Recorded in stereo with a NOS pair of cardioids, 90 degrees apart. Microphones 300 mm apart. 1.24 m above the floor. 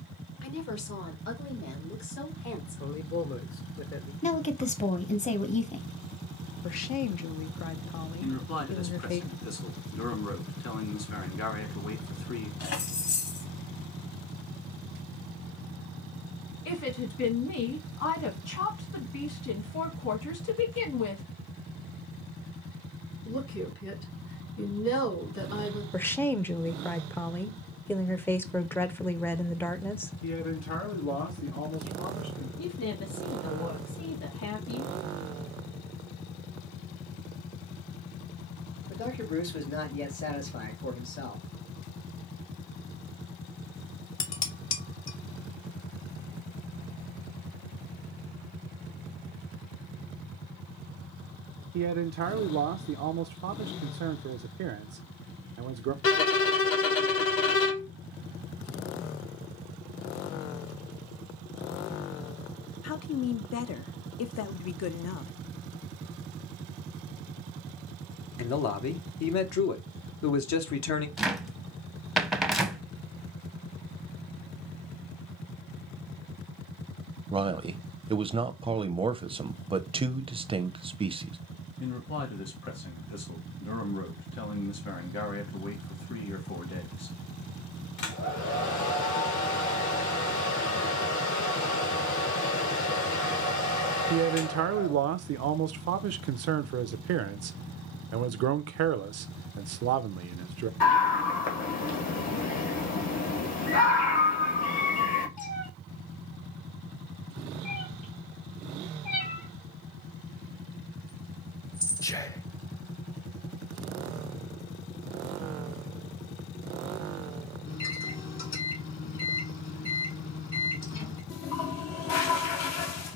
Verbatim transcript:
I never saw an ugly man look so handsome. Only Bulma's with it. Now look at this boy and say what you think. For shame, Julie, cried Polly. In reply to this pressing epistle, Durham wrote, telling Miss Berengaria to wait for three... If it had been me, I'd have chopped the beast in four quarters to begin with. Look here, Pitt. You know that I would... For shame, Julie, cried Polly, feeling her face grow dreadfully red in the darkness. He had entirely lost the almost promised him. You've never seen the works either, have you? But Doctor Bruce was not yet satisfied for himself. He had entirely lost the almost foppish concern for his appearance, and was grumpy. How do you mean better, if that would be good enough? In the lobby, he met Druid, who was just returning... Riley, it was not polymorphism, but two distinct species. In reply to this pressing epistle, Durham wrote, telling Miss Berengaria to wait for three or four days. He had entirely lost the almost foppish concern for his appearance, and was grown careless and slovenly in his dress.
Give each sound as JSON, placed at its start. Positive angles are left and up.
{"t": 0.4, "sound": "a woman speaking", "azimuth_deg": 60, "distance_m": 1.1}
{"t": 2.8, "sound": "a man speaking", "azimuth_deg": 50, "distance_m": 0.9}
{"t": 4.2, "sound": "a woman speaking", "azimuth_deg": 25, "distance_m": 0.9}
{"t": 6.6, "sound": "a woman speaking", "azimuth_deg": 65, "distance_m": 0.6}
{"t": 8.2, "sound": "a man speaking", "azimuth_deg": 60, "distance_m": 2.5}
{"t": 12.6, "sound": "keys jangling", "azimuth_deg": 50, "distance_m": 1.5}
{"t": 16.6, "sound": "a woman speaking", "azimuth_deg": 60, "distance_m": 2.0}
{"t": 23.2, "sound": "a woman speaking", "azimuth_deg": 65, "distance_m": 3.0}
{"t": 25.9, "sound": "a woman speaking", "azimuth_deg": 10, "distance_m": 0.5}
{"t": 30.2, "sound": "a man speaking", "azimuth_deg": 65, "distance_m": 2.5}
{"t": 32.6, "sound": "a woman speaking", "azimuth_deg": 55, "distance_m": 2.5}
{"t": 38.9, "sound": "a man speaking", "azimuth_deg": 65, "distance_m": 2.5}
{"t": 44.2, "sound": "dishes clattering", "azimuth_deg": 70, "distance_m": 1.2}
{"t": 51.7, "sound": "a man speaking", "azimuth_deg": -60, "distance_m": 0.5}
{"t": 56.0, "sound": "a violin", "azimuth_deg": 45, "distance_m": 1.1}
{"t": 62.8, "sound": "a woman speaking", "azimuth_deg": 55, "distance_m": 0.6}
{"t": 68.4, "sound": "a man speaking", "azimuth_deg": 65, "distance_m": 0.9}
{"t": 71.2, "sound": "a cupboard door", "azimuth_deg": 0, "distance_m": 0.7}
{"t": 77.3, "sound": "a man speaking", "azimuth_deg": -20, "distance_m": 0.6}
{"t": 81.8, "sound": "a man speaking", "azimuth_deg": 40, "distance_m": 1.1}
{"t": 88.0, "sound": "a hair dryer", "azimuth_deg": 70, "distance_m": 1.7}
{"t": 94.1, "sound": "a man speaking", "azimuth_deg": -55, "distance_m": 0.5}
{"t": 100.8, "sound": "a scream", "azimuth_deg": 65, "distance_m": 1.7}
{"t": 105.4, "sound": "a cat meowing", "azimuth_deg": 70, "distance_m": 1.8}
{"t": 112.0, "sound": "whispering", "azimuth_deg": 10, "distance_m": 0.6}
{"t": 117.7, "sound": "a microwave", "azimuth_deg": 45, "distance_m": 1.4}
{"t": 121.3, "sound": "a toilet flushing", "azimuth_deg": 60, "distance_m": 0.9}